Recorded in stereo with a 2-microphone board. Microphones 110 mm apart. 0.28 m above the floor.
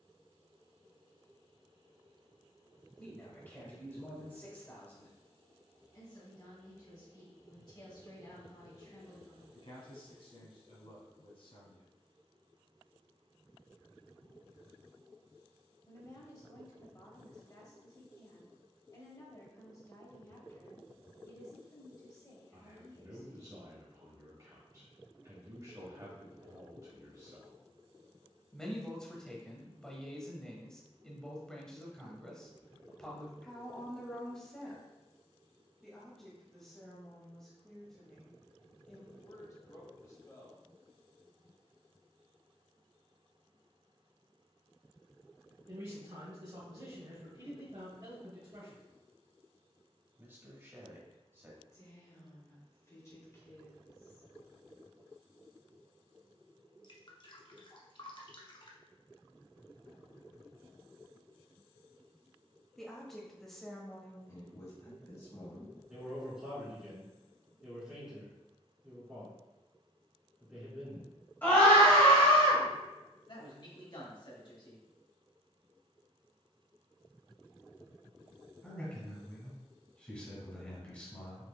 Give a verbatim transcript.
We never cared to use more than six thousand. Instantly Don leaped to his feet, with tail straight out and body trembling a little. The Countess exchanged a look with Sonia. When a man is going to the bottom as fast as he can, and another comes diving after him, it is infamous to say. I have no design upon your account, and you shall have them all to yourself. Many votes were taken, by yeas and nays, in both branches of Congress. Public how on the wrong scent. The object of the ceremony was clear to me. In words broke the spell. In recent times, this opposition has repeatedly found eloquent expression. Mister Shelley said, "Damn fidget kids." The object of the ceremony was like this one. They were overclouded again. They were fainter. They were gone. But they had been. Ah! That was neatly done, said a gypsy. "I reckon I will," she said with a happy smile.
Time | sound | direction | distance
3.0 | a man speaking | 20° left (ahead or behind) | 1.5 m
5.9 | a woman speaking | 40° left (ahead or behind) | 2 m
9.5 | a man speaking | 60° left (ahead or behind) | 1.9 m
15.9 | a woman speaking | 30° left (ahead or behind) | 1.1 m
22.5 | a man speaking | 30° right (ahead or behind) | 1.0 m
28.5 | a man speaking | 5° left (ahead or behind) | 1.0 m
33.4 | a woman speaking | 5° left (ahead or behind) | 1.3 m
35.8 | a woman speaking | 5° left (ahead or behind) | 1.1 m
39.1 | a man speaking | 30° left (ahead or behind) | 1.1 m
45.7 | a man speaking | 40° right (ahead or behind) | 1.3 m
50.2 | a man speaking | 25° right (ahead or behind) | 1.2 m
51.7 | a woman speaking | 30° left (ahead or behind) | 1.6 m
56.8 | dripping | 50° left (ahead or behind) | 0.9 m
62.8 | a woman speaking | 5° left (ahead or behind) | 1.1 m
64.3 | a man speaking | 30° left (ahead or behind) | 1.6 m
65.9 | a man speaking | 5° right (ahead or behind) | 1.9 m
71.4 | a scream | 15° left (ahead or behind) | 1.4 m
73.3 | a man speaking | 50° left (ahead or behind) | 1.4 m
78.6 | a man speaking | 10° left (ahead or behind) | 1.5 m